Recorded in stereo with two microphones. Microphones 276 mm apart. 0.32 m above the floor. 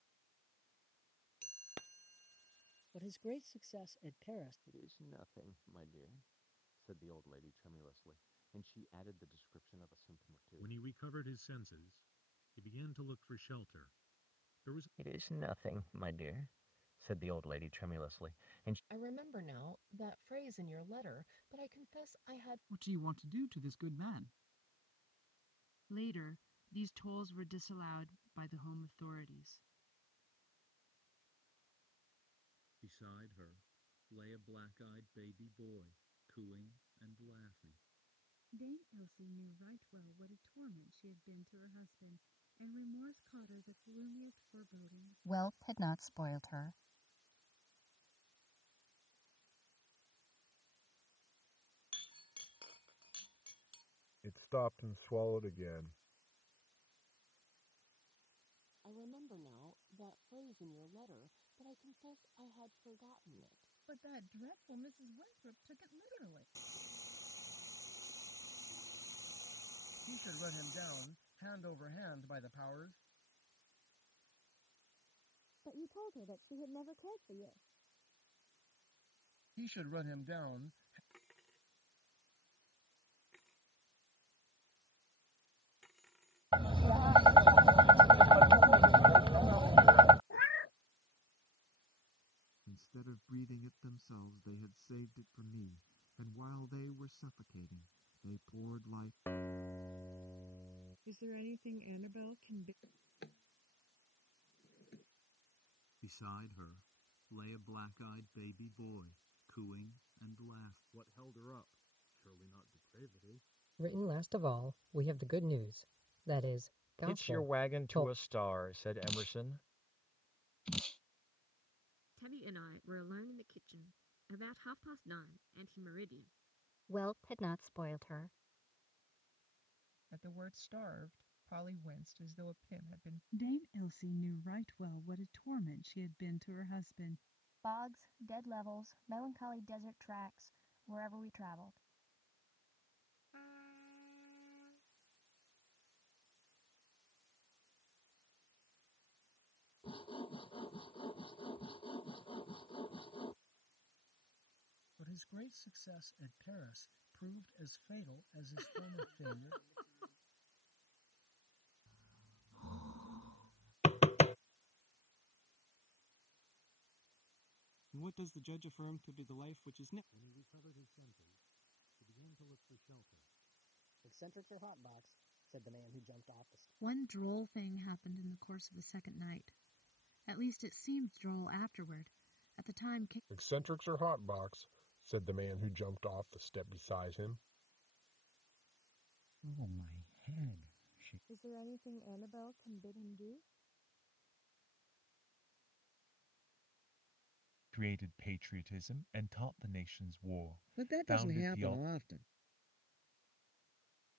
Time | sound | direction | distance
1.4 | a chime | 80° left | ?
2.9 | a man speaking | centre (ahead or behind) | ?
4.7 | a man speaking | 5° left (ahead or behind) | ?
10.6 | a man speaking | 70° left (ahead or behind) | ?
15.0 | a man speaking | 5° right (ahead or behind) | ?
18.9 | a woman speaking | 35° right (ahead or behind) | ?
22.7 | a man speaking | 60° right (ahead or behind) | ?
25.9 | a woman speaking | 60° left (ahead or behind) | ?
32.8 | a man speaking | 50° right (ahead or behind) | ?
38.5 | a woman speaking | 75° right (ahead or behind) | ?
45.2 | a woman speaking | 15° left (ahead or behind) | ?
51.9 | a clink | 20° right (ahead or behind) | ?
54.2 | a man speaking | 10° left (ahead or behind) | ?
58.8 | a woman speaking | 20° right (ahead or behind) | ?
63.9 | a woman speaking | 40° right (ahead or behind) | ?
66.5 | frying | 10° left (ahead or behind) | ?
70.1 | a man speaking | 50° left (ahead or behind) | ?
75.7 | a woman speaking | 10° left (ahead or behind) | ?
79.6 | a man speaking | 45° right (ahead or behind) | ?
81.1 | cutlery clinking | centre (ahead or behind) | ?
86.5 | tapping | 20° right (ahead or behind) | ?
90.3 | a cat meowing | 50° left (ahead or behind) | ?
92.7 | a man speaking | 65° left (ahead or behind) | ?
99.3 | a guitar | 10° left (ahead or behind) | ?
101.1 | a woman speaking | 70° right (ahead or behind) | ?
102.8 | a drawer | 40° left (ahead or behind) | ?
106.0 | a man speaking | 70° left (ahead or behind) | ?
110.9 | a man speaking | 10° left (ahead or behind) | ?
113.8 | a man speaking | 20° right (ahead or behind) | ?
117.1 | a man speaking | 5° left (ahead or behind) | ?
119.0 | dripping | 5° left (ahead or behind) | ?
122.2 | a woman speaking | 65° right (ahead or behind) | ?
126.9 | a woman speaking | 5° left (ahead or behind) | ?
130.1 | a woman speaking | 45° right (ahead or behind) | ?
133.3 | a woman speaking | 40° left (ahead or behind) | ?
137.6 | a woman speaking | 10° right (ahead or behind) | ?
143.3 | a trumpet | 75° left (ahead or behind) | ?
149.8 | sawing | 20° left (ahead or behind) | ?
155.0 | a man speaking | 55° left (ahead or behind) | ?
158.6 | a giggle | 60° left (ahead or behind) | ?
161.9 | breathing | 85° right | ?
163.8 | knocking | 25° left (ahead or behind) | ?
167.9 | a man speaking | 25° left (ahead or behind) | ?
170.1 | a man speaking | 85° left | ?
174.0 | a man speaking | 25° right (ahead or behind) | ?
176.8 | a woman speaking | 40° left (ahead or behind) | ?
183.3 | a man speaking | 20° right (ahead or behind) | ?
189.4 | a man speaking | 45° right (ahead or behind) | ?
191.3 | a woman speaking | 10° left (ahead or behind) | ?
197.7 | a man speaking | 35° right (ahead or behind) | ?
200.8 | a man speaking | 35° right (ahead or behind) | ?